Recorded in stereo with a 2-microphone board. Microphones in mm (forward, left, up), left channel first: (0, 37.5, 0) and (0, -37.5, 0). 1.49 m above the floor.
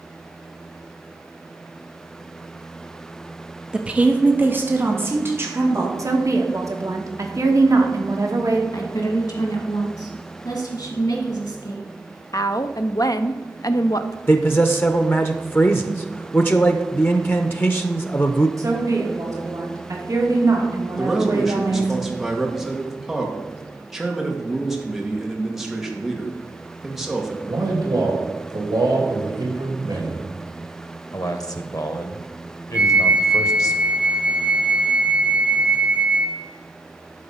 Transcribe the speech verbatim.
The pavement they stood on seemed to tremble. So be it, Walter Blunt. I fear thee not, in whatever way I better return at once, lest he should make his escape. How, and when, and in what? They possess several magic phrases, which are like the incantations of a voodoo. So be it, Walter Blunt. I fear thee not, in whatever way thou mayest. The resolution was sponsored by Representative Power, Chairman of the Rules Committee and Administration Leader, himself. Wanted law, the law of the Hebrew man. Alas, said Ballard, it is not the first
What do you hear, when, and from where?
3.7 s a woman speaking: 10° right (ahead or behind), 0.6 m; by 5.9 s 35° right (ahead or behind), 1.8 m
6.0 s a woman speaking: 45° right (ahead or behind), 1.3 m
8.7 s a woman speaking: 65° left (ahead or behind), 2 m
12.3 s a woman speaking: 55° left (ahead or behind), 0.5 m
14.3 s a man speaking: 30° left (ahead or behind), 0.6 m
18.6 s a woman speaking: 45° right (ahead or behind), 2.5 m
21.0 s a man speaking: 5° right (ahead or behind), 1.4 m
27.5 s a man speaking: 65° right (ahead or behind), 2.5 m
31.1 s a man speaking: 50° left (ahead or behind), 0.9 m
32.7 s a flute: 15° right (ahead or behind), 0.6 m